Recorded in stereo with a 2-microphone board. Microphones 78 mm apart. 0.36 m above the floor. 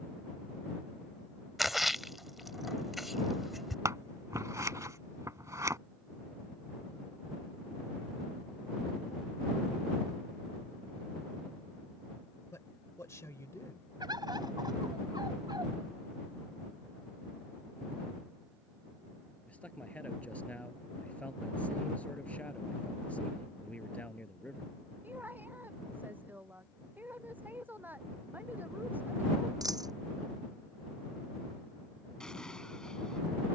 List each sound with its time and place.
1.6 s a splash: centre (ahead or behind)
3.9 s scissors: 40° right (ahead or behind)
12.5 s a man speaking: 40° left (ahead or behind)
14.0 s a bird: 60° right (ahead or behind)
19.5 s a man speaking: 15° left (ahead or behind)
25.0 s a woman speaking: 20° right (ahead or behind)
29.6 s a dropped coin: 50° right (ahead or behind)
32.2 s an explosion: 10° left (ahead or behind)